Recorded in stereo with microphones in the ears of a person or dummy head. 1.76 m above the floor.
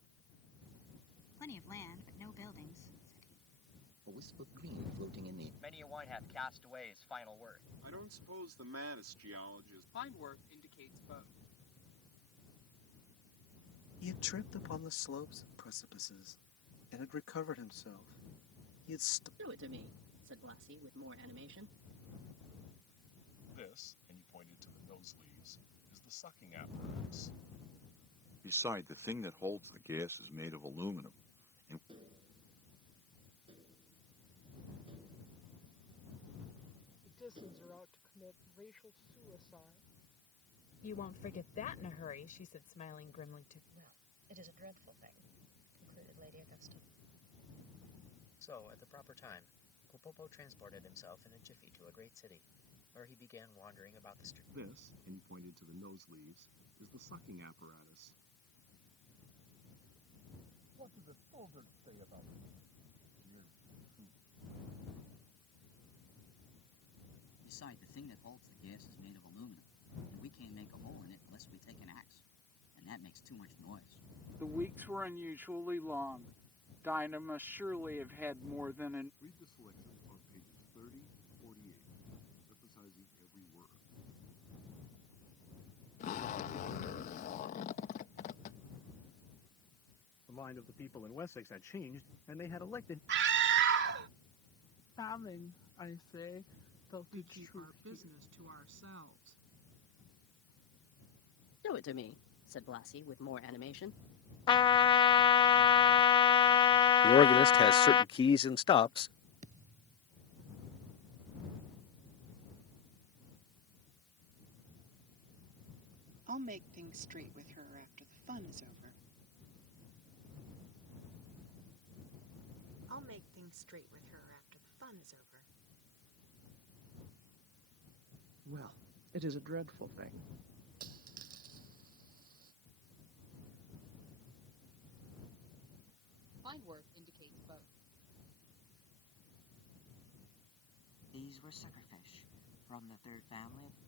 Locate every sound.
1.4 s a woman speaking: 10° left (ahead or behind)
4.1 s a man speaking: 70° right (ahead or behind)
5.6 s a man speaking: 15° left (ahead or behind)
7.8 s a man speaking: 80° right
9.9 s a woman speaking: 75° left (ahead or behind)
14.0 s a man speaking: 80° left
19.4 s a woman speaking: 85° right
23.5 s a man speaking: 35° left (ahead or behind)
28.4 s a man speaking: 20° right (ahead or behind)
31.9 s tapping: 40° right (ahead or behind)
37.0 s a woman speaking: 15° left (ahead or behind)
40.8 s a woman speaking: 50° left (ahead or behind)
43.7 s a woman speaking: 55° right (ahead or behind)
48.4 s a man speaking: 10° left (ahead or behind)
54.5 s a man speaking: 70° right (ahead or behind)
60.8 s a man speaking: 25° right (ahead or behind)
67.4 s a man speaking: 85° left
74.4 s a woman speaking: centre (ahead or behind)
79.2 s a man speaking: 30° left (ahead or behind)
86.0 s a zipper: 40° left (ahead or behind)
90.3 s a man speaking: 20° left (ahead or behind)
93.1 s a scream: 75° right (ahead or behind)
95.0 s a woman speaking: 30° left (ahead or behind)
97.1 s a woman speaking: 60° right (ahead or behind)
101.6 s a woman speaking: 70° left (ahead or behind)
104.5 s a trumpet: 35° left (ahead or behind)
107.0 s a man speaking: 35° left (ahead or behind)
109.4 s a thud: 50° right (ahead or behind)
116.3 s a woman speaking: 55° right (ahead or behind)
122.9 s a woman speaking: 65° right (ahead or behind)
128.4 s a woman speaking: 65° right (ahead or behind)
130.8 s a dropped coin: 60° right (ahead or behind)
136.4 s a woman speaking: 30° right (ahead or behind)
141.1 s a man speaking: 40° left (ahead or behind)